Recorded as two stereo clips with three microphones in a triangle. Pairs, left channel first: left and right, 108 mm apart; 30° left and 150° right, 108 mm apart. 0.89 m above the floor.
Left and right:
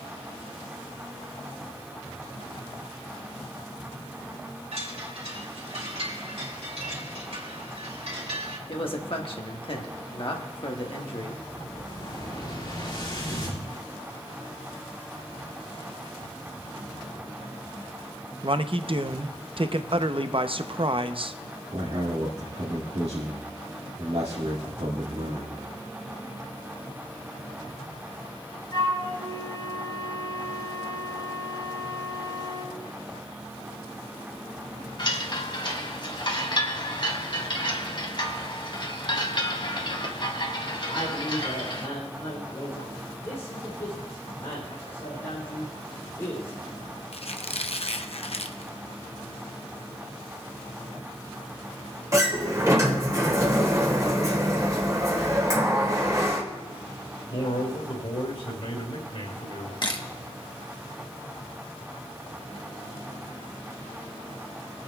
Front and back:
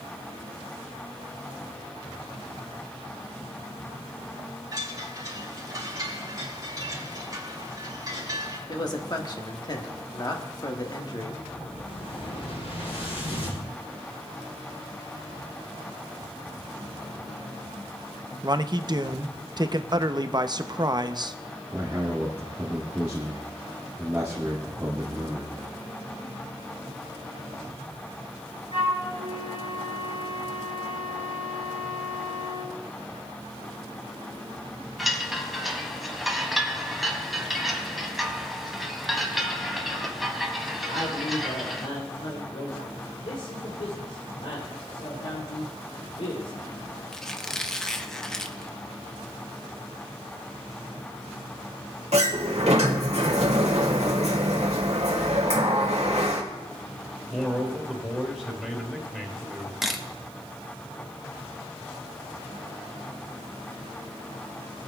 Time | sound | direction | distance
4.7 | a chime | 95° right | 2.5 m
8.7 | a man speaking | 70° left | 1.3 m
11.4 | an explosion | 40° left | 5.5 m
18.4 | a man speaking | 105° right | 0.6 m
21.7 | a man speaking | 75° right | 2 m
28.7 | a flute | 40° left | 6.5 m
35.0 | a chime | 120° left | 1.1 m
40.9 | a man speaking | 25° left | 3 m
47.1 | a squeak | 115° left | 0.7 m
52.1 | a sliding door | 150° right | 1.3 m
57.3 | a man speaking | 115° left | 3 m
59.8 | a camera shutter | 120° left | 1.0 m